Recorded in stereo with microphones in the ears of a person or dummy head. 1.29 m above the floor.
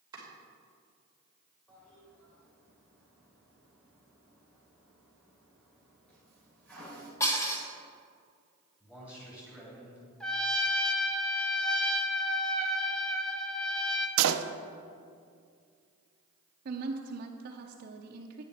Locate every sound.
0.1 s chopping: 20° right (ahead or behind), 3 m
1.7 s a toilet flushing: 10° left (ahead or behind), 2.5 m
7.2 s dishes clattering: 15° left (ahead or behind), 1.3 m
8.8 s a man speaking: 15° left (ahead or behind), 3 m
10.2 s a trumpet: 5° left (ahead or behind), 0.9 m
14.2 s a door slam: 70° right (ahead or behind), 0.6 m
16.6 s a woman speaking: 50° right (ahead or behind), 0.7 m